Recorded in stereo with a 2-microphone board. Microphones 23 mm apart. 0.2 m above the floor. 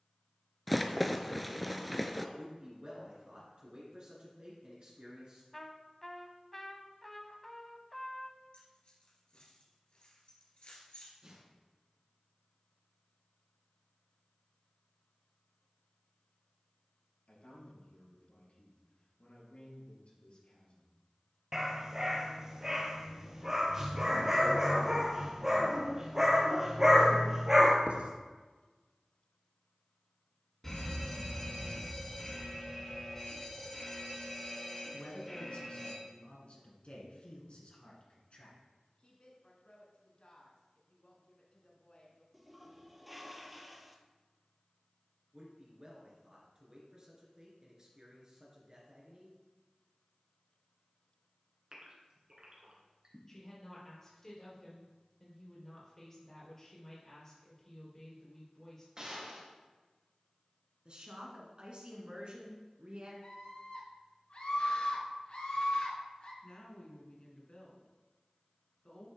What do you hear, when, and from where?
0.7 s a rattle: centre (ahead or behind), 0.6 m
2.4 s a man speaking: 45° right (ahead or behind), 2.5 m
5.5 s a trumpet: 10° left (ahead or behind), 0.7 m
8.5 s keys jangling: 50° left (ahead or behind), 2.5 m
11.2 s tearing paper: 35° right (ahead or behind), 3.5 m
17.3 s a man speaking: 70° left (ahead or behind), 4 m
21.5 s a dog barking: 20° right (ahead or behind), 1.4 m
27.9 s writing: 75° right (ahead or behind), 1.3 m
30.6 s a fire alarm: 15° left (ahead or behind), 3 m
34.9 s a man speaking: 60° left (ahead or behind), 2.5 m
39.0 s a woman speaking: 50° left (ahead or behind), 1.8 m
42.3 s a toilet flushing: 5° right (ahead or behind), 0.9 m
45.3 s a man speaking: 30° right (ahead or behind), 2.5 m
51.7 s a gasp: 45° right (ahead or behind), 2.5 m
53.3 s a woman speaking: 20° left (ahead or behind), 4 m
59.0 s a gunshot: 35° right (ahead or behind), 3.5 m
60.9 s a woman speaking: 45° right (ahead or behind), 1.9 m
63.2 s a scream: 55° left (ahead or behind), 2.5 m
66.4 s a woman speaking: 50° left (ahead or behind), 2 m